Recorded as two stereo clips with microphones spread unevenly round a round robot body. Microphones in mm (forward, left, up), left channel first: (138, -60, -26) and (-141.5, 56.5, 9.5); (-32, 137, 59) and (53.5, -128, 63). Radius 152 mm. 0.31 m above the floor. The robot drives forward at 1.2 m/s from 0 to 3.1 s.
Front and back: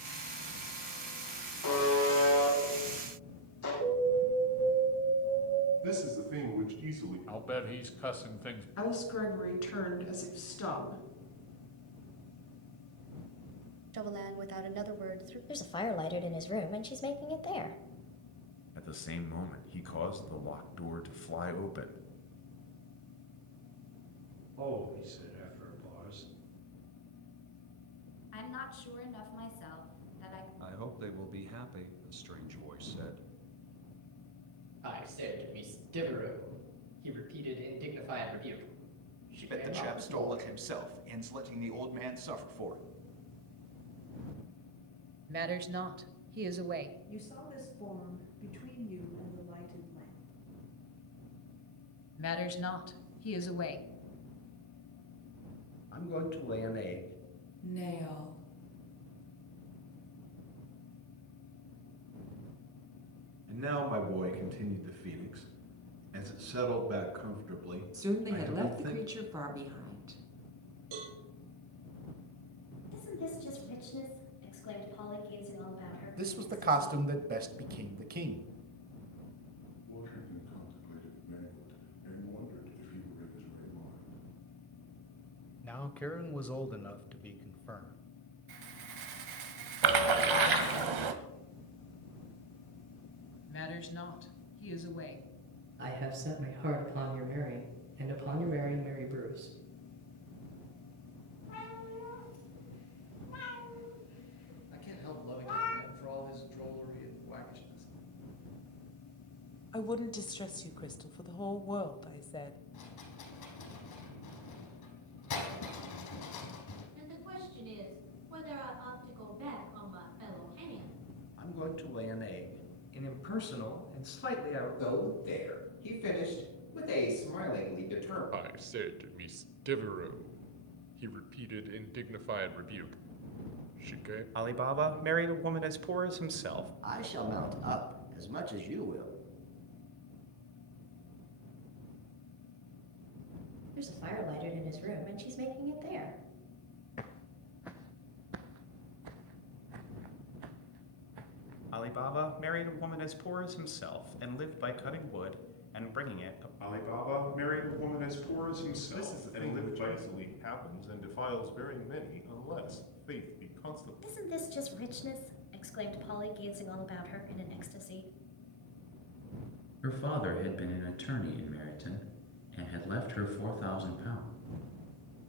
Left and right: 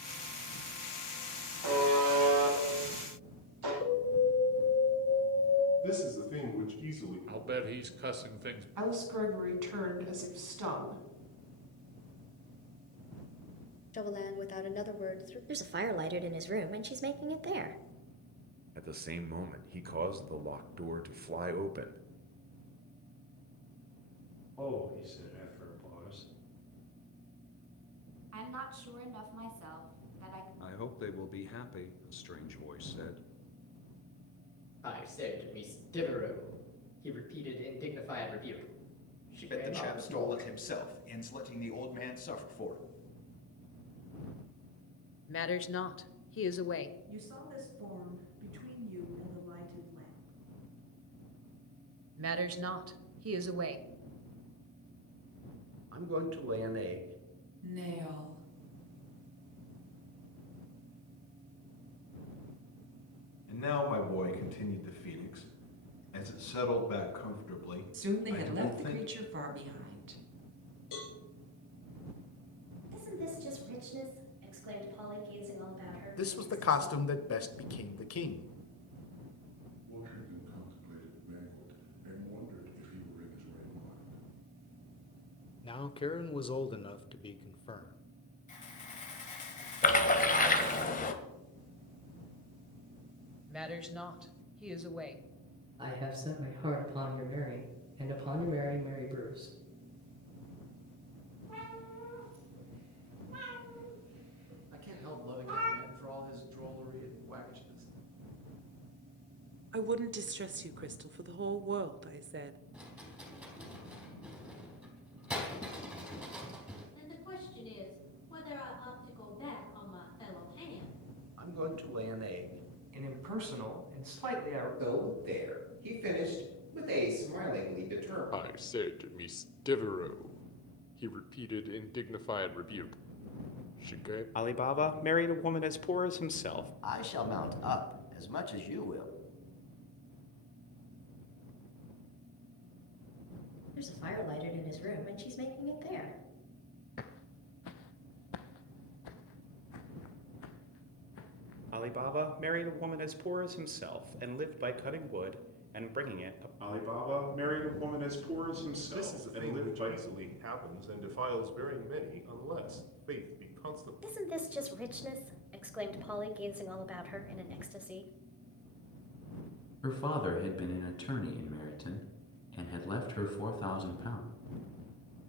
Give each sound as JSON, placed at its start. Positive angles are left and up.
{"t": 1.6, "sound": "a buzzer", "azimuth_deg": -55, "distance_m": 9.0}
{"t": 3.8, "sound": "an alarm", "azimuth_deg": 150, "distance_m": 1.9}
{"t": 5.8, "sound": "a man speaking", "azimuth_deg": 175, "distance_m": 6.0}
{"t": 7.3, "sound": "a man speaking", "azimuth_deg": -95, "distance_m": 1.4}
{"t": 8.8, "sound": "a woman speaking", "azimuth_deg": -65, "distance_m": 4.5}
{"t": 13.9, "sound": "a woman speaking", "azimuth_deg": 165, "distance_m": 1.5}
{"t": 15.5, "sound": "a woman speaking", "azimuth_deg": -75, "distance_m": 1.1}
{"t": 18.8, "sound": "a man speaking", "azimuth_deg": -30, "distance_m": 1.2}
{"t": 24.6, "sound": "a man speaking", "azimuth_deg": -160, "distance_m": 3.0}
{"t": 28.3, "sound": "a woman speaking", "azimuth_deg": -35, "distance_m": 3.0}
{"t": 30.6, "sound": "a man speaking", "azimuth_deg": 125, "distance_m": 1.2}
{"t": 34.8, "sound": "a man speaking", "azimuth_deg": -170, "distance_m": 7.0}
{"t": 39.5, "sound": "a man speaking", "azimuth_deg": 170, "distance_m": 2.0}
{"t": 45.3, "sound": "a woman speaking", "azimuth_deg": 100, "distance_m": 1.2}
{"t": 47.1, "sound": "a woman speaking", "azimuth_deg": -90, "distance_m": 6.5}
{"t": 52.2, "sound": "a woman speaking", "azimuth_deg": -50, "distance_m": 1.4}
{"t": 55.9, "sound": "a man speaking", "azimuth_deg": -60, "distance_m": 1.8}
{"t": 57.6, "sound": "a woman speaking", "azimuth_deg": -60, "distance_m": 6.5}
{"t": 63.5, "sound": "a man speaking", "azimuth_deg": 110, "distance_m": 4.5}
{"t": 67.9, "sound": "a woman speaking", "azimuth_deg": -120, "distance_m": 3.0}
{"t": 70.9, "sound": "a cowbell", "azimuth_deg": 130, "distance_m": 5.0}
{"t": 72.9, "sound": "a woman speaking", "azimuth_deg": -60, "distance_m": 9.5}
{"t": 76.2, "sound": "a man speaking", "azimuth_deg": 95, "distance_m": 1.5}
{"t": 79.9, "sound": "a man speaking", "azimuth_deg": -50, "distance_m": 7.0}
{"t": 85.6, "sound": "a man speaking", "azimuth_deg": 50, "distance_m": 1.0}
{"t": 88.5, "sound": "a camera shutter", "azimuth_deg": 175, "distance_m": 6.5}
{"t": 89.8, "sound": "a splash", "azimuth_deg": 165, "distance_m": 1.5}
{"t": 93.5, "sound": "a woman speaking", "azimuth_deg": 15, "distance_m": 1.9}
{"t": 95.8, "sound": "a man speaking", "azimuth_deg": -145, "distance_m": 5.5}
{"t": 101.5, "sound": "a cat meowing", "azimuth_deg": -25, "distance_m": 8.5}
{"t": 104.7, "sound": "a man speaking", "azimuth_deg": -40, "distance_m": 4.0}
{"t": 109.7, "sound": "a woman speaking", "azimuth_deg": -80, "distance_m": 1.0}
{"t": 112.7, "sound": "a rattle", "azimuth_deg": 15, "distance_m": 4.5}
{"t": 117.0, "sound": "a woman speaking", "azimuth_deg": -175, "distance_m": 4.0}
{"t": 121.4, "sound": "a man speaking", "azimuth_deg": -60, "distance_m": 2.0}
{"t": 122.9, "sound": "a man speaking", "azimuth_deg": -75, "distance_m": 3.0}
{"t": 124.8, "sound": "a man speaking", "azimuth_deg": -55, "distance_m": 9.0}
{"t": 128.3, "sound": "a man speaking", "azimuth_deg": 160, "distance_m": 0.9}
{"t": 134.3, "sound": "a man speaking", "azimuth_deg": 130, "distance_m": 1.0}
{"t": 136.8, "sound": "a man speaking", "azimuth_deg": 95, "distance_m": 2.5}
{"t": 143.8, "sound": "a woman speaking", "azimuth_deg": 125, "distance_m": 5.0}
{"t": 147.0, "sound": "footsteps", "azimuth_deg": 45, "distance_m": 1.0}
{"t": 151.7, "sound": "a man speaking", "azimuth_deg": -25, "distance_m": 1.2}
{"t": 156.6, "sound": "a man speaking", "azimuth_deg": -5, "distance_m": 5.0}
{"t": 158.9, "sound": "a man speaking", "azimuth_deg": -50, "distance_m": 1.7}
{"t": 164.0, "sound": "a woman speaking", "azimuth_deg": 10, "distance_m": 2.0}
{"t": 169.8, "sound": "a man speaking", "azimuth_deg": 35, "distance_m": 3.5}